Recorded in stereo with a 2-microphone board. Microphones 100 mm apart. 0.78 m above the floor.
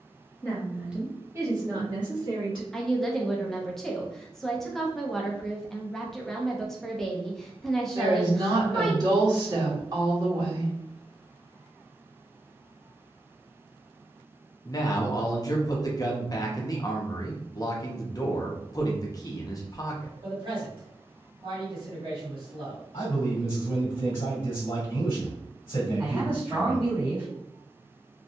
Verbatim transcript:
Now, madam, it is not necessary to... I knew Living would remember too, so I took off my waterproof and wrapped it round my books for a baby. Then I shouted, There is not a dull step all the way. Now Ollinger put the gun back in the armory, locking the door, putting the key in his pocket. For the present, party disintegration was slow. I believe Missus Winnick thinks I dislike Englishmen, said Van Peebles. I have a strong belief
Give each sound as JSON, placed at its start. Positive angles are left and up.
{"t": 0.4, "sound": "a woman speaking", "side_deg": 15, "distance_m": 0.8}
{"t": 2.7, "sound": "a woman speaking", "side_deg": 0, "distance_m": 0.6}
{"t": 7.9, "sound": "a woman speaking", "side_deg": -40, "distance_m": 1.3}
{"t": 14.7, "sound": "a man speaking", "side_deg": 35, "distance_m": 0.7}
{"t": 20.2, "sound": "a man speaking", "side_deg": -55, "distance_m": 1.7}
{"t": 22.9, "sound": "a man speaking", "side_deg": 55, "distance_m": 1.3}
{"t": 26.0, "sound": "a man speaking", "side_deg": -30, "distance_m": 1.1}